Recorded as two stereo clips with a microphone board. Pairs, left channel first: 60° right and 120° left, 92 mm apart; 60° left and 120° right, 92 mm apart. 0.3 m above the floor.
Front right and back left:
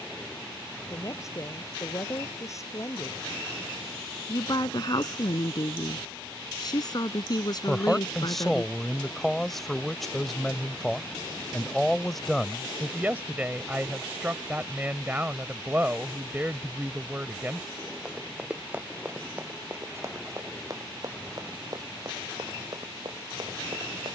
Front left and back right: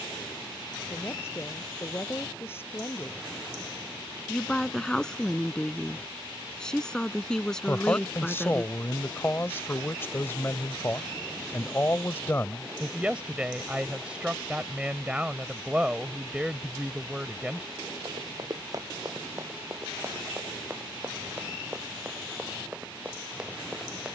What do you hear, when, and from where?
0.9 s a woman speaking: 5° right
4.3 s a woman speaking: 20° right
7.6 s a man speaking: 25° left
12.8 s a woman speaking: 175° left
18.1 s running footsteps: 160° right; by 24.1 s 160° left